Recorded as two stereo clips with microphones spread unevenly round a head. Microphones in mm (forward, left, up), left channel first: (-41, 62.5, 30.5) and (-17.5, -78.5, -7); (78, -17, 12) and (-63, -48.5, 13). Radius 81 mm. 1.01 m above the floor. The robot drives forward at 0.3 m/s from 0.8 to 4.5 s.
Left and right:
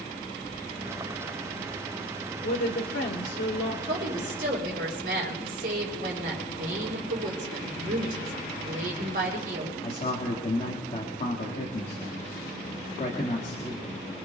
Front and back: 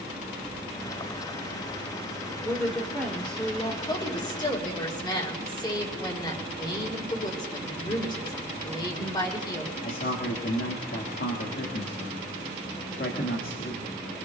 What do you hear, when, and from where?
2.4 s a woman speaking: 90° left, 2.5 m; by 3.7 s 100° left, 3 m
3.8 s a woman speaking: 45° right, 5 m
9.8 s a man speaking: 45° left, 1.8 m